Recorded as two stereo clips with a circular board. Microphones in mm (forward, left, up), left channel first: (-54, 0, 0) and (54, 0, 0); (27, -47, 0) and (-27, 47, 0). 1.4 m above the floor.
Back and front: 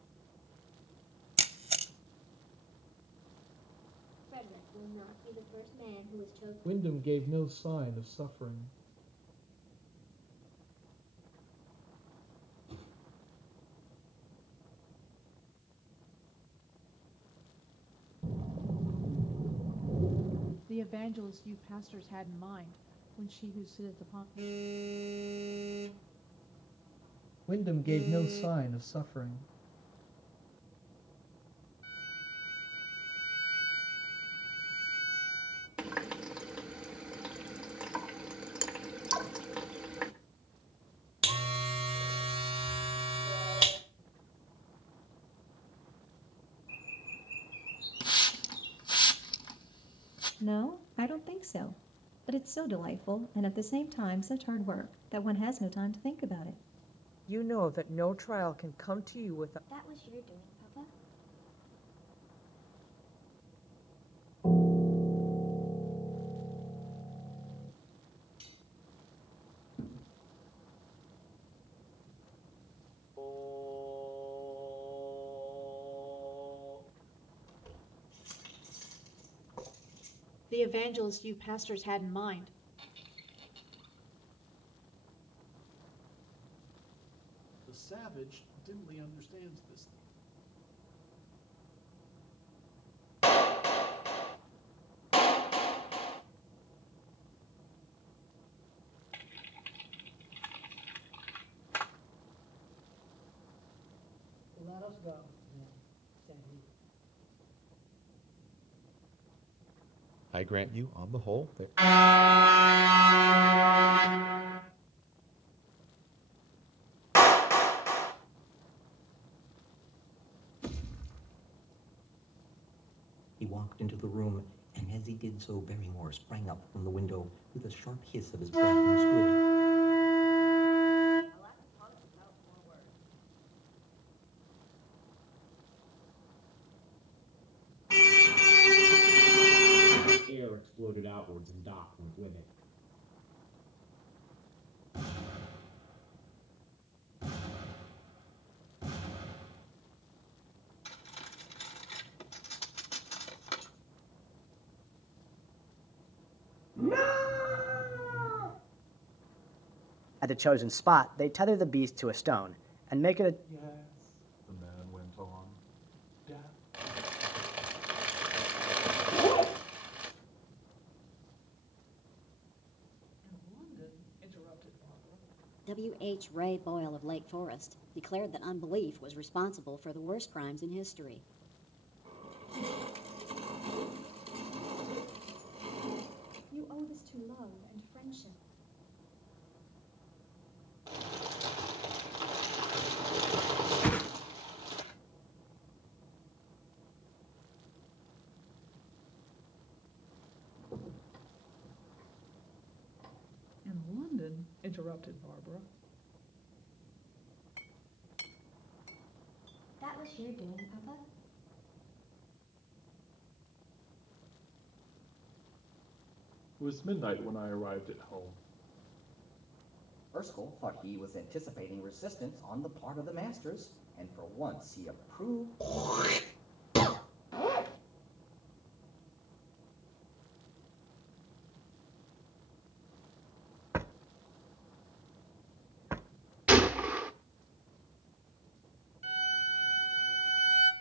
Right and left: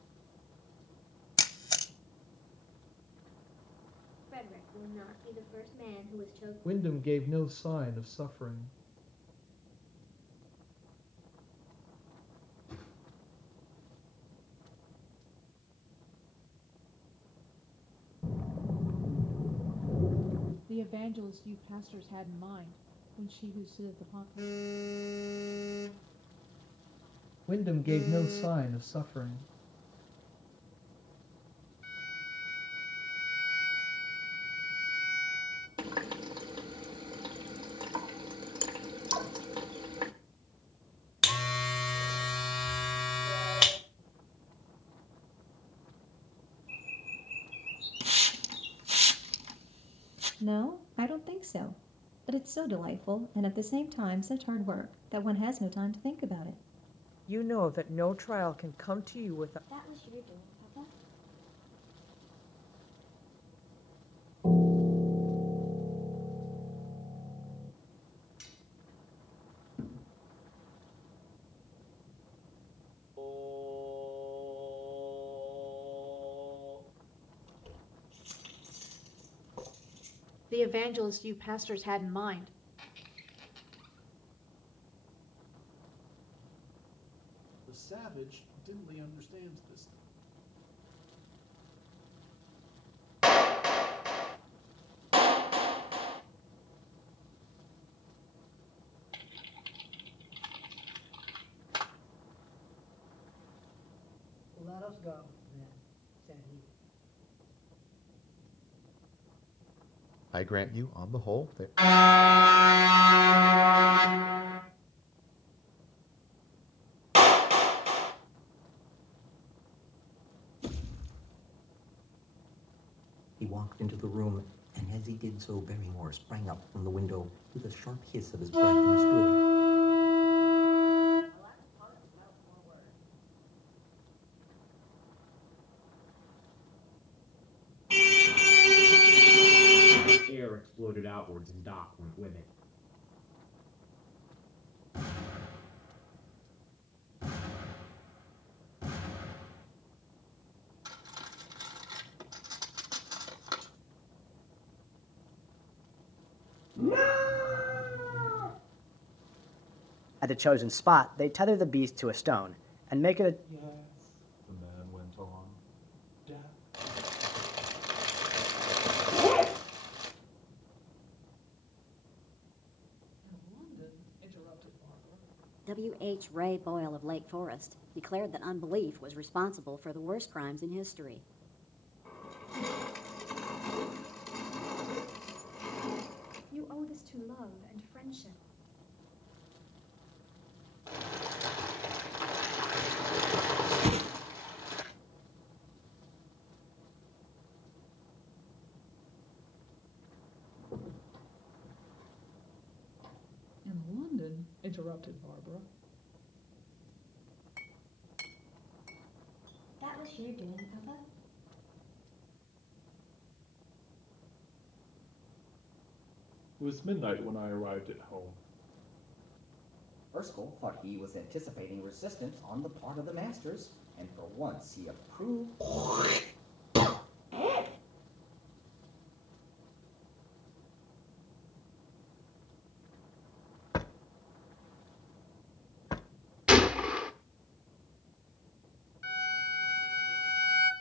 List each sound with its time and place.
1.4 s a camera shutter: 5° right, 0.8 m
4.3 s a woman speaking: 45° left, 1.8 m
6.7 s a man speaking: 20° left, 1.1 m
12.7 s a whoosh: 20° left, 5.5 m
18.2 s breathing: 30° left, 1.9 m
20.7 s a woman speaking: 85° left, 0.8 m
24.4 s a phone buzzing: 5° right, 0.6 m
27.5 s a man speaking: 130° right, 0.9 m
31.8 s a violin: 145° right, 2 m
35.8 s a running tap: 80° left, 1.2 m
41.2 s a buzzer: 30° left, 2 m
46.7 s a bird: 125° left, 2 m
48.0 s a hiss: 135° left, 1.1 m
50.4 s a woman speaking: 155° left, 1.2 m
57.3 s a woman speaking: 120° right, 0.6 m
59.7 s a woman speaking: 140° left, 4 m
64.4 s a piano: 140° left, 2.5 m
68.4 s cutlery clinking: 35° left, 5.5 m
69.8 s a thud: 165° right, 3.5 m
73.2 s singing: 115° left, 4 m
77.4 s keys jangling: 125° left, 9 m
80.5 s a woman speaking: 165° right, 1.5 m
82.8 s a squeak: 30° left, 2.5 m
87.7 s a man speaking: 145° left, 3.5 m
93.2 s a clap: 155° right, 1.6 m
95.1 s a clap: 150° left, 1.6 m
99.1 s typing on a keyboard: 120° left, 1.2 m
104.6 s a man speaking: 45° left, 7 m
110.3 s a man speaking: 10° right, 0.6 m
111.8 s a car horn: 65° left, 7 m
117.2 s a clap: 115° left, 3 m
120.6 s a pop: 105° left, 3.5 m
123.4 s a man speaking: straight behind, 2.5 m
128.5 s a flute: 135° left, 1.8 m
131.3 s a woman speaking: 150° left, 6.5 m
137.9 s a car horn: 125° left, 4.5 m
140.3 s a man speaking: 20° left, 3 m
144.9 s an explosion: 55° left, 6 m
150.8 s cutlery clinking: 170° left, 1.5 m
156.8 s a scream: 90° left, 4.5 m
160.2 s a man speaking: 60° left, 0.5 m
163.4 s a man speaking: 110° left, 8 m
166.7 s crumpling: 75° left, 1.9 m
169.1 s a zipper: 145° right, 2.5 m
173.2 s a woman speaking: 75° left, 8 m
175.7 s a woman speaking: 170° right, 0.9 m
182.1 s crushing: 25° left, 4 m
186.5 s a woman speaking: 35° left, 2.5 m
190.9 s crumpling: 55° left, 7 m
193.8 s a whoosh: 105° left, 0.6 m
200.6 s a crack: 80° left, 6 m
203.7 s a woman speaking: 75° left, 1.7 m
207.6 s a clink: straight behind, 2 m
209.8 s a woman speaking: 135° left, 7.5 m
216.6 s a man speaking: 130° left, 2 m
220.1 s a man speaking: 130° left, 3.5 m
225.6 s throat clearing: 150° left, 2.5 m
227.3 s a zipper: 130° left, 1.0 m
233.7 s a drawer: 50° right, 0.5 m
236.5 s a gunshot: 55° left, 1.1 m
239.0 s a violin: 5° left, 1.5 m